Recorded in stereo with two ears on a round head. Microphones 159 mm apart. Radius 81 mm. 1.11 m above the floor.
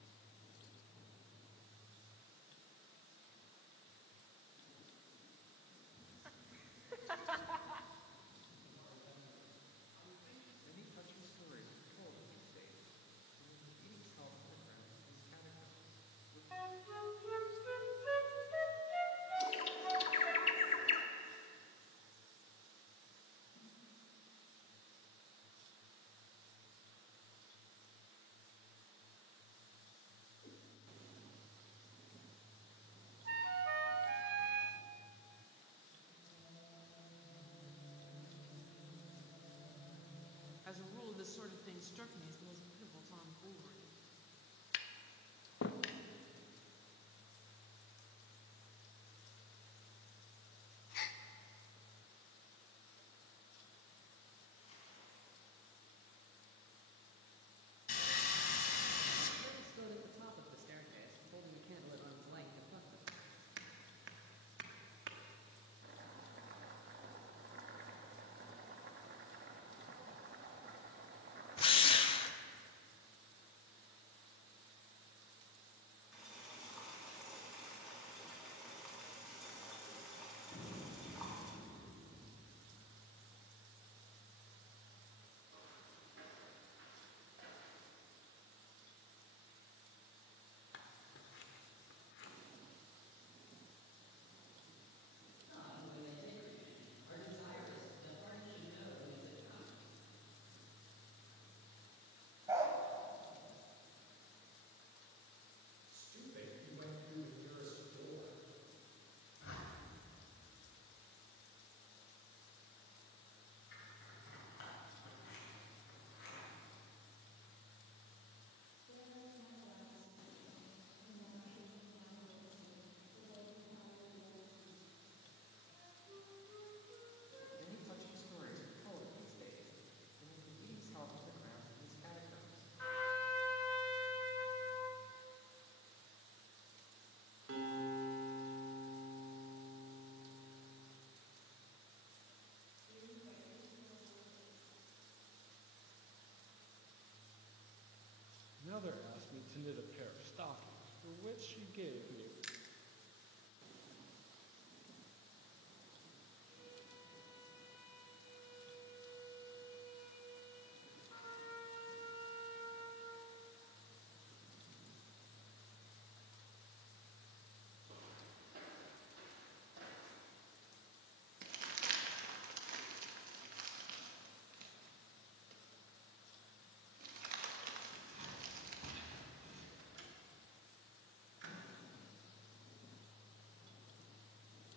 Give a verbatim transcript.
Many touching stories are told of these saints, who were repeating psalms on the grounds of these catacombs. As a rule, this sort of thing struck me as the most pitiful tomfoolery. Bill stood at the top of the staircase, holding a candle at arm's length in front of him. He went through the nearest door. Many touching stories are told of these days, when the beatings held on the grounds of these catacombs. Another asked me to knit a pair of stockings, for which she gave me.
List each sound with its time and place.
6.0 s laughter: 5° right (ahead or behind), 0.9 m
8.6 s a man speaking: 55° left (ahead or behind), 4.5 m
10.6 s a man speaking: 55° left (ahead or behind), 1.6 m
16.5 s a flute: centre (ahead or behind), 1.3 m
19.4 s a bird: 35° left (ahead or behind), 0.7 m
23.6 s a snare drum: 75° left (ahead or behind), 1.8 m
30.4 s a whoosh: 45° left (ahead or behind), 1.4 m
33.2 s a flute: 55° right (ahead or behind), 0.5 m
36.1 s singing: 35° left (ahead or behind), 4 m
40.6 s a woman speaking: centre (ahead or behind), 1.2 m
44.7 s tapping: 65° left (ahead or behind), 0.6 m
50.9 s a gasp: 55° left (ahead or behind), 0.6 m
54.6 s crumpling: 35° left (ahead or behind), 2.5 m
57.9 s sawing: 50° left (ahead or behind), 1.4 m
59.4 s a man speaking: 65° right (ahead or behind), 0.9 m
63.1 s hammering: 65° right (ahead or behind), 1.1 m
65.8 s chopping: 50° right (ahead or behind), 1.2 m
71.6 s a drill: 30° left (ahead or behind), 0.6 m
76.1 s boiling: 5° right (ahead or behind), 2.5 m
80.5 s an explosion: 35° left (ahead or behind), 3.5 m
85.5 s footsteps: 70° right (ahead or behind), 5.5 m; by 88.0 s 55° right (ahead or behind), 5 m
90.7 s scissors: 65° left (ahead or behind), 1.3 m
95.5 s a man speaking: 80° left, 4.5 m
102.5 s a dog barking: 15° right (ahead or behind), 1.5 m
105.9 s a man speaking: 55° right (ahead or behind), 4 m
109.4 s a whoosh: 75° left (ahead or behind), 3 m
113.7 s scissors: 65° left (ahead or behind), 4.5 m
118.9 s a woman speaking: 55° left (ahead or behind), 4 m
125.7 s a flute: 20° right (ahead or behind), 6 m
127.6 s a man speaking: 20° left (ahead or behind), 2.5 m
132.8 s a trumpet: 15° left (ahead or behind), 5.5 m
137.5 s a guitar: 85° right, 1.9 m
142.8 s a woman speaking: 35° right (ahead or behind), 5.5 m
148.6 s a man speaking: 40° right (ahead or behind), 0.6 m
152.4 s chewing: 5° right (ahead or behind), 0.5 m
156.4 s a violin: 15° right (ahead or behind), 3.5 m
161.1 s a trumpet: 25° left (ahead or behind), 1.8 m
167.9 s footsteps: 40° right (ahead or behind), 2 m; by 170.4 s 70° right (ahead or behind), 3.5 m
171.4 s crumpling: 50° right (ahead or behind), 1.4 m
177.9 s scissors: 40° right (ahead or behind), 4 m
179.8 s a microwave: 80° right, 2.5 m